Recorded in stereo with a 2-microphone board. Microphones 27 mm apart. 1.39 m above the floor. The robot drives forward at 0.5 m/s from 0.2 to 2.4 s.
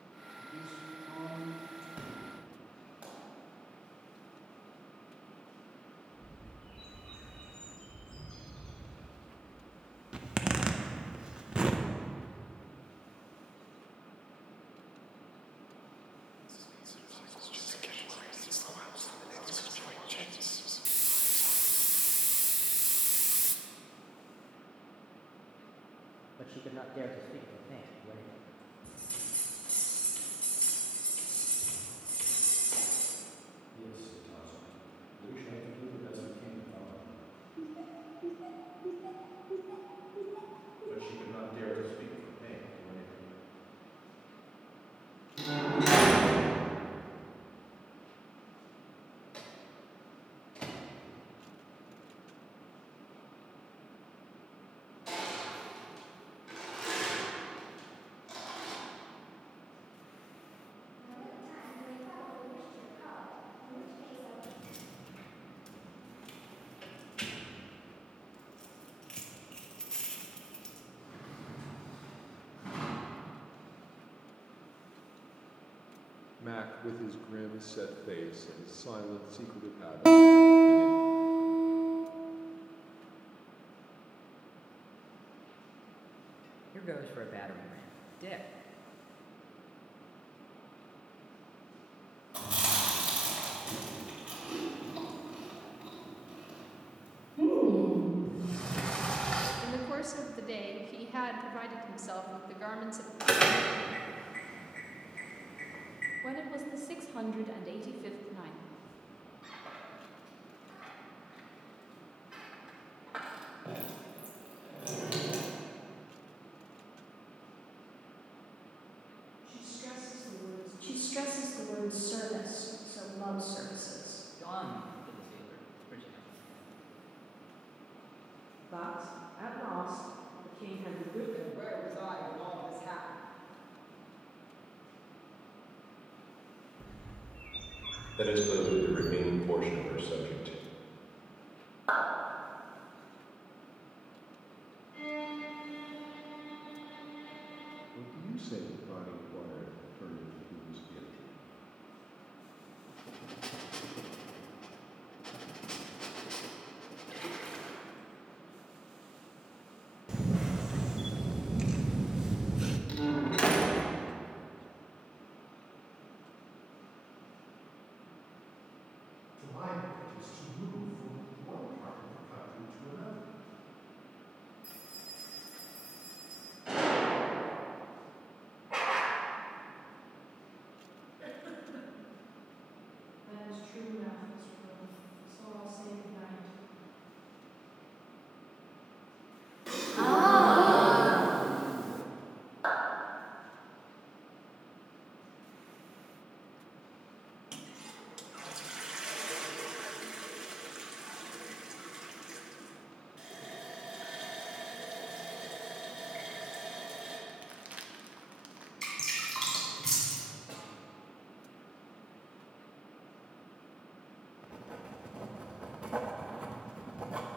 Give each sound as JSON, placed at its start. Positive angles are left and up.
{"t": 0.4, "sound": "a man speaking", "side_deg": -30, "distance_m": 2.5}
{"t": 2.0, "sound": "an explosion", "side_deg": -55, "distance_m": 2.5}
{"t": 6.1, "sound": "a bird", "side_deg": 20, "distance_m": 3.5}
{"t": 10.1, "sound": "a zipper", "side_deg": -35, "distance_m": 0.6}
{"t": 16.5, "sound": "whispering", "side_deg": 35, "distance_m": 0.5}
{"t": 20.9, "sound": "a hiss", "side_deg": -5, "distance_m": 0.6}
{"t": 26.4, "sound": "a man speaking", "side_deg": 40, "distance_m": 0.6}
{"t": 28.8, "sound": "a bell", "side_deg": 55, "distance_m": 1.6}
{"t": 33.7, "sound": "a man speaking", "side_deg": 75, "distance_m": 3.0}
{"t": 37.6, "sound": "laughter", "side_deg": 15, "distance_m": 0.7}
{"t": 40.9, "sound": "a man speaking", "side_deg": 75, "distance_m": 3.0}
{"t": 45.4, "sound": "a door slam", "side_deg": 0, "distance_m": 2.5}
{"t": 49.3, "sound": "a microwave", "side_deg": 40, "distance_m": 1.1}
{"t": 55.1, "sound": "crushing", "side_deg": 10, "distance_m": 3.5}
{"t": 61.0, "sound": "a woman speaking", "side_deg": -60, "distance_m": 3.5}
{"t": 64.4, "sound": "keys jangling", "side_deg": 25, "distance_m": 1.0}
{"t": 71.0, "sound": "a drawer", "side_deg": 30, "distance_m": 3.5}
{"t": 76.4, "sound": "a man speaking", "side_deg": 30, "distance_m": 0.5}
{"t": 80.0, "sound": "a guitar", "side_deg": -35, "distance_m": 0.6}
{"t": 86.7, "sound": "a man speaking", "side_deg": 75, "distance_m": 0.7}
{"t": 92.3, "sound": "chewing", "side_deg": -55, "distance_m": 2.5}
{"t": 98.2, "sound": "a sliding door", "side_deg": 45, "distance_m": 1.3}
{"t": 99.6, "sound": "a woman speaking", "side_deg": 10, "distance_m": 1.0}
{"t": 103.2, "sound": "an alarm", "side_deg": 25, "distance_m": 1.3}
{"t": 106.2, "sound": "a woman speaking", "side_deg": -15, "distance_m": 1.0}
{"t": 108.8, "sound": "a squeak", "side_deg": -25, "distance_m": 1.4}
{"t": 113.7, "sound": "dripping", "side_deg": -60, "distance_m": 2.0}
{"t": 119.4, "sound": "a woman speaking", "side_deg": -45, "distance_m": 2.5}
{"t": 120.8, "sound": "a woman speaking", "side_deg": 70, "distance_m": 2.5}
{"t": 124.4, "sound": "a man speaking", "side_deg": 80, "distance_m": 1.4}
{"t": 128.7, "sound": "a man speaking", "side_deg": -45, "distance_m": 1.3}
{"t": 131.3, "sound": "a woman speaking", "side_deg": 25, "distance_m": 2.5}
{"t": 136.8, "sound": "a bird", "side_deg": 60, "distance_m": 0.8}
{"t": 138.2, "sound": "a man speaking", "side_deg": 80, "distance_m": 1.7}
{"t": 141.9, "sound": "a clap", "side_deg": -80, "distance_m": 2.0}
{"t": 144.9, "sound": "a violin", "side_deg": 55, "distance_m": 2.0}
{"t": 147.9, "sound": "a man speaking", "side_deg": 55, "distance_m": 0.9}
{"t": 152.9, "sound": "breathing", "side_deg": 30, "distance_m": 0.9}
{"t": 157.1, "sound": "a splash", "side_deg": 40, "distance_m": 1.2}
{"t": 160.1, "sound": "a camera shutter", "side_deg": -20, "distance_m": 0.5}
{"t": 162.9, "sound": "a door slam", "side_deg": 60, "distance_m": 1.0}
{"t": 169.4, "sound": "a man speaking", "side_deg": -70, "distance_m": 4.0}
{"t": 174.6, "sound": "keys jangling", "side_deg": -80, "distance_m": 3.0}
{"t": 176.7, "sound": "a gunshot", "side_deg": -30, "distance_m": 2.5}
{"t": 178.7, "sound": "a dog barking", "side_deg": -25, "distance_m": 2.5}
{"t": 181.2, "sound": "a giggle", "side_deg": -35, "distance_m": 2.0}
{"t": 183.2, "sound": "a woman speaking", "side_deg": -55, "distance_m": 3.0}
{"t": 189.7, "sound": "a gasp", "side_deg": 5, "distance_m": 0.9}
{"t": 192.6, "sound": "a clap", "side_deg": -45, "distance_m": 3.0}
{"t": 197.5, "sound": "a toilet flushing", "side_deg": -20, "distance_m": 0.7}
{"t": 203.2, "sound": "a running tap", "side_deg": -35, "distance_m": 1.9}
{"t": 207.3, "sound": "crumpling", "side_deg": -65, "distance_m": 0.7}
{"t": 208.8, "sound": "dripping", "side_deg": 15, "distance_m": 2.5}
{"t": 210.5, "sound": "a snare drum", "side_deg": -60, "distance_m": 2.0}
{"t": 214.4, "sound": "writing", "side_deg": -45, "distance_m": 0.9}